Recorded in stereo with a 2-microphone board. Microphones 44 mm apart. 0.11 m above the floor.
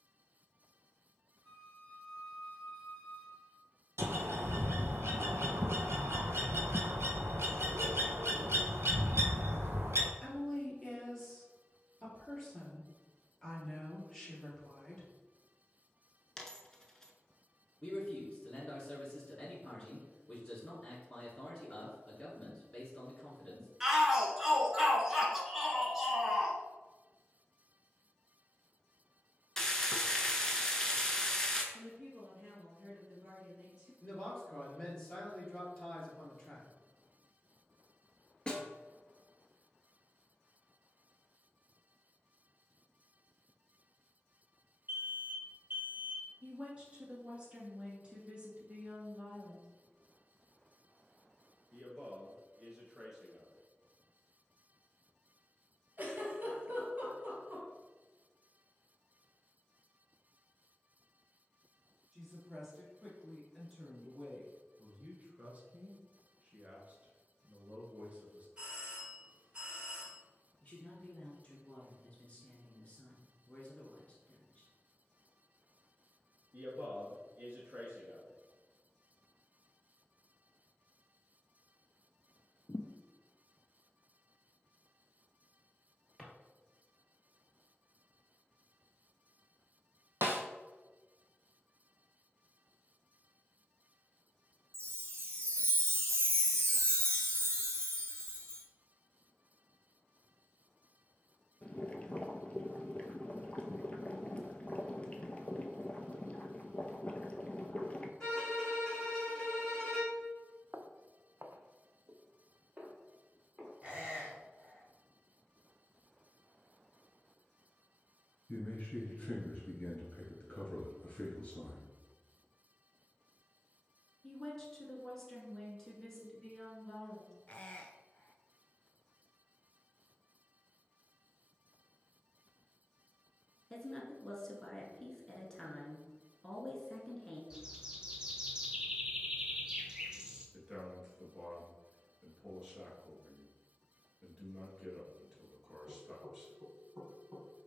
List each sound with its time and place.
1.4 s a flute: 20° left (ahead or behind), 1.4 m
4.0 s a bird: 75° right (ahead or behind), 0.6 m
10.2 s a woman speaking: 10° left (ahead or behind), 2 m
16.4 s a dropped coin: 15° left (ahead or behind), 0.6 m
17.8 s a man speaking: 20° left (ahead or behind), 1.4 m
23.8 s a shout: 10° right (ahead or behind), 1.2 m
29.6 s frying: 15° left (ahead or behind), 0.7 m
31.7 s a woman speaking: 20° right (ahead or behind), 1.6 m
34.0 s a man speaking: 15° left (ahead or behind), 1.9 m
38.5 s a snare drum: 20° left (ahead or behind), 0.8 m
44.9 s an alarm: 45° right (ahead or behind), 1.6 m
46.4 s a woman speaking: 25° right (ahead or behind), 1.5 m
51.7 s a man speaking: 10° right (ahead or behind), 1.3 m
56.0 s a giggle: 45° right (ahead or behind), 2 m
62.1 s a woman speaking: centre (ahead or behind), 1.3 m
64.8 s a man speaking: 30° right (ahead or behind), 1.2 m
68.6 s a doorbell: 20° right (ahead or behind), 1.8 m
70.6 s a man speaking: 30° left (ahead or behind), 1.2 m
76.5 s a man speaking: 30° right (ahead or behind), 1.4 m
82.7 s a thud: 65° left (ahead or behind), 0.6 m
86.2 s a drawer: 5° left (ahead or behind), 1.3 m
90.2 s a snare drum: 55° right (ahead or behind), 0.8 m
94.7 s a chime: 60° right (ahead or behind), 1.2 m
101.6 s boiling: 25° left (ahead or behind), 0.5 m
108.2 s a violin: 15° left (ahead or behind), 1.9 m
110.7 s footsteps: 70° right (ahead or behind), 0.6 m; by 113.7 s 15° right (ahead or behind), 2.5 m
113.8 s a squeak: 30° right (ahead or behind), 1.7 m
118.5 s a man speaking: 30° left (ahead or behind), 1.9 m
124.2 s a woman speaking: 10° left (ahead or behind), 1.4 m
127.5 s a squeak: 35° left (ahead or behind), 0.5 m
133.7 s a woman speaking: 10° left (ahead or behind), 1.1 m
137.5 s a bird: 20° right (ahead or behind), 0.9 m
140.5 s a man speaking: 10° right (ahead or behind), 1.7 m
145.9 s knocking: 45° right (ahead or behind), 1.9 m